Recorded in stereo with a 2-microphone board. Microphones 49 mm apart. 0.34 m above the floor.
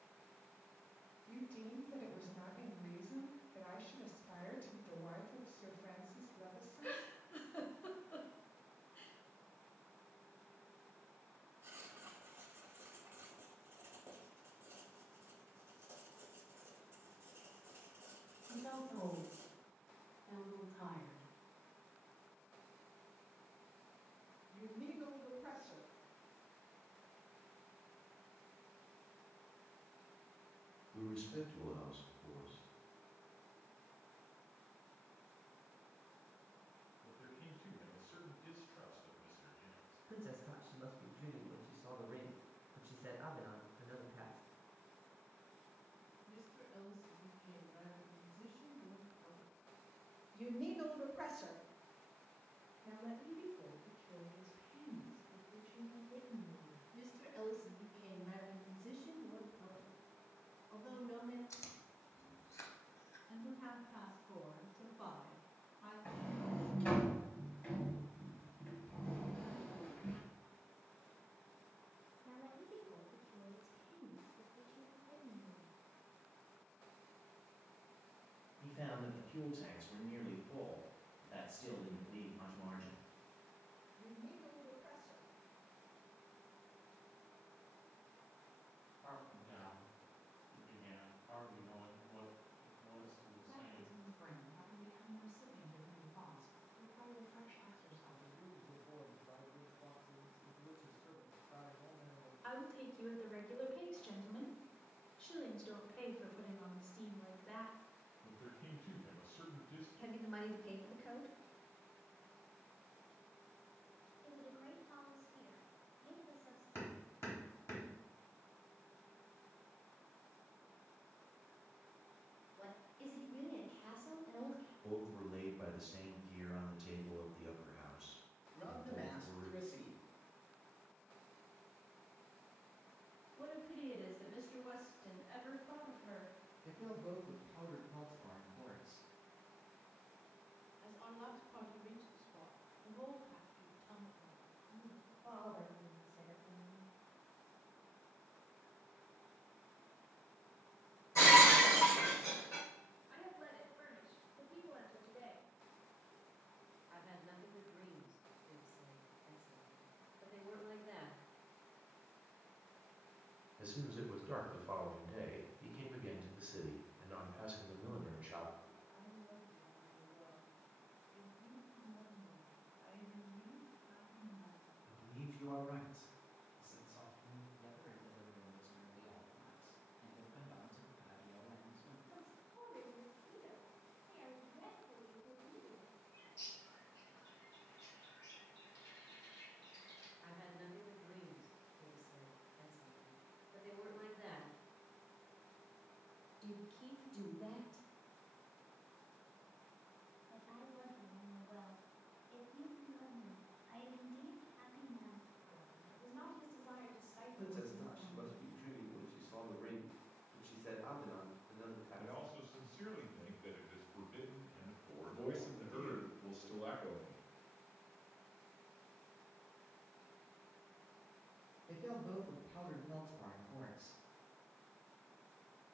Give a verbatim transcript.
Do you deem that it was not in reason that I should aspire to be the wife of Sir Francis Levison? He felt old and a little tired. You legal oppressor. We respect your house, of course. But there came to him a certain distrust of Mister Jones. Princess thought she must be dreaming when she saw the ring, but she said Abaddon, another path. Mister Ellison became neither a musician nor a poet. You needle repressor. Now let me behold the curious pens with which you have written me. Mister Ellison became neither a musician nor a poet. Although no man, and from half past four until five, I. Now let me behold the curious pens with which you have written me. He found that the fuel tanks were nearly full. That still didn't leave much margin. You needle repressor. Apart from down, he began, hardly knowing what it was he was saying. Faculty brain having become the recipient of many thoughts, required fresh exercise. The room was full of dry goods boxes, into which a servant was crowding all manner of... I will take you at the regular pace, gentlemen. Shillings don't pay for putting on the steam like that. But there came to him a certain distance. Have you the money to pay for the coat? Is it a great hollow sphere, made of a substance? What? Is it really a castle? An old castle? Both were laid by the same gear on the table of the upper house. Run the mask to receive. What a pity it is that Mister Weston ever thought of her. They filled both with powdered feldspar and quartz. As our last party reached the spot, an old package of atomic bomb. You bother me, Miss Airplane. I have let it furnished. The people enter today. I've had nothing but dreams, Bill said, desolately. But they weren't like that. As soon as it was dark the following day, he came again to the city, and on passing the millinery shop... I love you, mademoiselle. If you love me, I believe happy man. I believe you are right. He said softly. The other end of the room was nearly all glass, and opened onto the patio and... Those horrid mosquitoes! They are dreadfully forbidden. I've had nothing but dreams, Bill said, desolately. But they weren't like that. Did Keith do that? But I love you, mademoiselle. If you love me, I am indeed happy man. However, it was not his desire to stifle... Princess thought she must be dreaming when she saw the ring, but she said Abaddon, another path. I also sincerely think that it is forbidden and abhorred. The voice in the theater will still echo me. They filled both with powdered feldspar and quartz.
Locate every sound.
1.3 s a woman speaking: 35° left (ahead or behind), 1.1 m
6.8 s a giggle: 40° left (ahead or behind), 0.6 m
11.6 s writing: 55° right (ahead or behind), 0.6 m
18.5 s a woman speaking: 50° left (ahead or behind), 1.6 m
24.5 s a woman speaking: 5° right (ahead or behind), 1.8 m
30.9 s a man speaking: 20° left (ahead or behind), 1.5 m
37.0 s a man speaking: 50° left (ahead or behind), 1.8 m
40.1 s a man speaking: 45° right (ahead or behind), 1.2 m
46.3 s a woman speaking: 30° left (ahead or behind), 1.4 m
50.3 s a woman speaking: 5° left (ahead or behind), 0.9 m
52.8 s a woman speaking: 15° right (ahead or behind), 1.5 m
56.9 s a woman speaking: 15° left (ahead or behind), 1.3 m
61.5 s chewing: 80° left, 0.5 m
63.3 s a woman speaking: 10° left (ahead or behind), 1.2 m
66.0 s a sliding door: 35° left (ahead or behind), 1.6 m
72.2 s a woman speaking: centre (ahead or behind), 0.9 m
78.6 s a man speaking: 25° left (ahead or behind), 1.0 m
84.0 s a woman speaking: 5° right (ahead or behind), 0.9 m
89.0 s a man speaking: 40° left (ahead or behind), 2.0 m
93.4 s a woman speaking: 50° left (ahead or behind), 1.6 m
98.2 s a man speaking: 40° left (ahead or behind), 1.2 m
102.4 s a woman speaking: 20° left (ahead or behind), 0.9 m
108.2 s a man speaking: 45° left (ahead or behind), 1.7 m
110.0 s a woman speaking: 20° left (ahead or behind), 0.8 m
114.2 s a woman speaking: 25° left (ahead or behind), 1.2 m
116.8 s hammering: 60° left (ahead or behind), 0.9 m
122.6 s a woman speaking: 30° left (ahead or behind), 2.0 m
124.8 s a man speaking: 5° right (ahead or behind), 1.6 m
128.5 s a man speaking: 35° left (ahead or behind), 1.5 m
133.4 s a woman speaking: 15° left (ahead or behind), 1.9 m
136.6 s a man speaking: 10° right (ahead or behind), 1.5 m
140.8 s a woman speaking: 25° left (ahead or behind), 0.9 m
144.7 s a woman speaking: 10° right (ahead or behind), 1.4 m
151.2 s breaking glass: 75° left (ahead or behind), 1.7 m
153.1 s a woman speaking: 10° right (ahead or behind), 1.1 m
156.9 s a woman speaking: 20° right (ahead or behind), 0.9 m
163.6 s a man speaking: 30° right (ahead or behind), 1.0 m
168.7 s a woman speaking: 30° left (ahead or behind), 1.8 m
174.8 s a man speaking: 40° left (ahead or behind), 2.0 m
177.6 s a man speaking: 35° left (ahead or behind), 1.3 m
182.1 s a woman speaking: 25° left (ahead or behind), 1.9 m
186.1 s a bird: 80° left, 1.1 m
190.2 s a woman speaking: 10° right (ahead or behind), 1.3 m
196.4 s a woman speaking: 10° left (ahead or behind), 1.1 m
200.3 s a woman speaking: 5° left (ahead or behind), 1.2 m
205.4 s a woman speaking: 30° left (ahead or behind), 1.4 m
207.4 s a man speaking: 30° left (ahead or behind), 1.0 m
212.0 s a man speaking: 20° left (ahead or behind), 1.9 m
215.1 s a man speaking: 15° left (ahead or behind), 1.2 m
221.7 s a man speaking: 25° left (ahead or behind), 1.6 m